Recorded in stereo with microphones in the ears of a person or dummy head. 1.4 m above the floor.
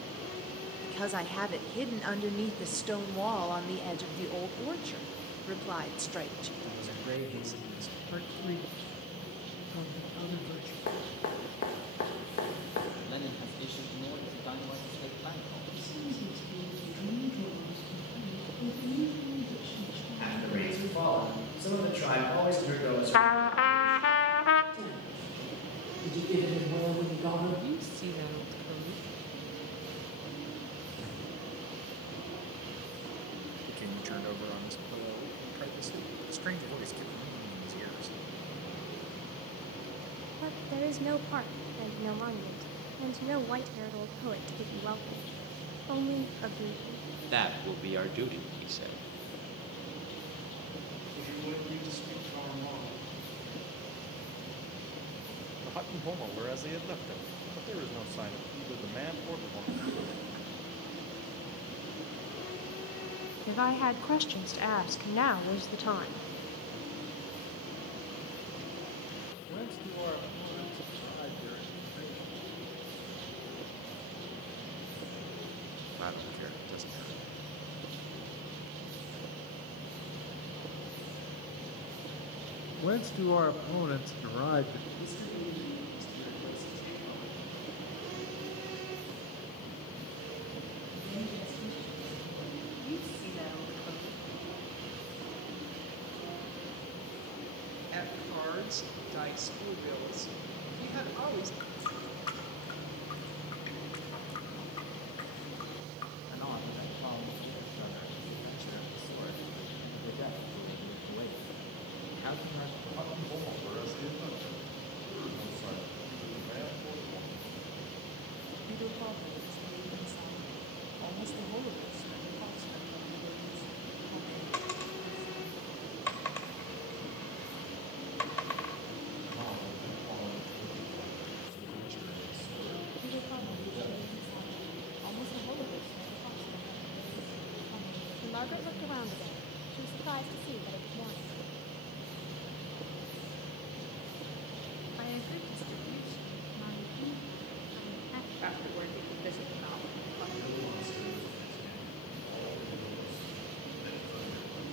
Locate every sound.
0.8 s a woman speaking: 5° left (ahead or behind), 0.9 m
6.6 s a man speaking: 90° right, 3 m
8.1 s a man speaking: 65° left (ahead or behind), 0.9 m
10.9 s dripping: 45° left (ahead or behind), 1.9 m
13.0 s a man speaking: 25° left (ahead or behind), 2.0 m
15.7 s a woman speaking: 70° left (ahead or behind), 7 m
20.2 s a man speaking: 60° left (ahead or behind), 6.5 m
23.1 s a trumpet: 65° left (ahead or behind), 0.7 m
24.7 s a woman speaking: 20° right (ahead or behind), 4.5 m
27.6 s a woman speaking: 65° right (ahead or behind), 0.9 m
31.0 s an explosion: centre (ahead or behind), 1.2 m
33.7 s a man speaking: 70° right (ahead or behind), 0.9 m
40.4 s a woman speaking: 55° right (ahead or behind), 0.5 m
47.3 s a man speaking: 65° right (ahead or behind), 1.3 m
51.1 s a man speaking: 55° right (ahead or behind), 5.5 m
55.6 s a man speaking: 10° right (ahead or behind), 1.0 m
59.7 s a drawer: 55° right (ahead or behind), 1.0 m
63.5 s a woman speaking: 90° left, 0.7 m
69.5 s a man speaking: 55° left (ahead or behind), 1.7 m
75.9 s a man speaking: 80° right, 1.1 m
82.8 s a man speaking: 65° left (ahead or behind), 0.6 m
84.9 s a woman speaking: 70° left (ahead or behind), 3 m
90.9 s a woman speaking: 90° left, 10 m
92.8 s a woman speaking: 10° left (ahead or behind), 2.5 m
97.9 s a woman speaking: 80° right, 1.8 m
101.6 s a running tap: 25° left (ahead or behind), 1.0 m
106.3 s a man speaking: 85° left, 1.7 m
112.8 s a man speaking: 15° right (ahead or behind), 6 m
118.7 s a woman speaking: 55° right (ahead or behind), 2 m
124.5 s a dropped coin: 15° left (ahead or behind), 1.4 m
129.2 s a man speaking: 40° right (ahead or behind), 8.5 m
133.0 s a woman speaking: 40° left (ahead or behind), 3 m
138.2 s a woman speaking: 30° left (ahead or behind), 0.8 m
145.0 s a woman speaking: 75° left (ahead or behind), 1.0 m
148.4 s a woman speaking: 40° right (ahead or behind), 1.7 m
150.4 s a man speaking: 70° left (ahead or behind), 6 m